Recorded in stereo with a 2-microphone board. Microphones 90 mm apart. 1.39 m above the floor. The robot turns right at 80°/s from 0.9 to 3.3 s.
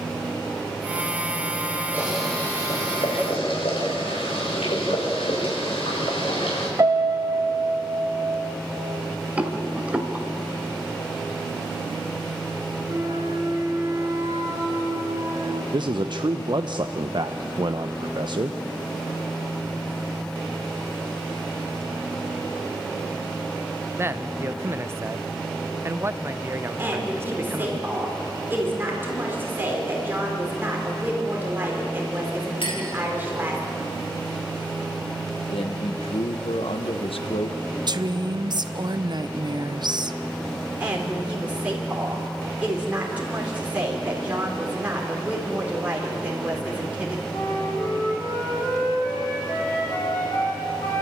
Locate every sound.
1.9 s boiling: 20° right, 6.5 m; by 6.7 s 90° left, 6.5 m
6.8 s a piano: 35° right (ahead or behind), 1.0 m
9.4 s a rattle: 15° right (ahead or behind), 1.5 m
12.9 s a flute: 35° right (ahead or behind), 3.5 m
15.7 s a man speaking: 55° right (ahead or behind), 0.6 m
24.0 s a man speaking: 30° right (ahead or behind), 0.6 m
26.8 s a woman speaking: 25° right (ahead or behind), 4.5 m
32.6 s a clink: 70° left (ahead or behind), 6 m
35.5 s a man speaking: 85° left, 1.1 m
37.9 s a woman speaking: 50° right (ahead or behind), 0.8 m
40.8 s a woman speaking: 15° right (ahead or behind), 3 m
47.3 s a flute: 25° left (ahead or behind), 9.5 m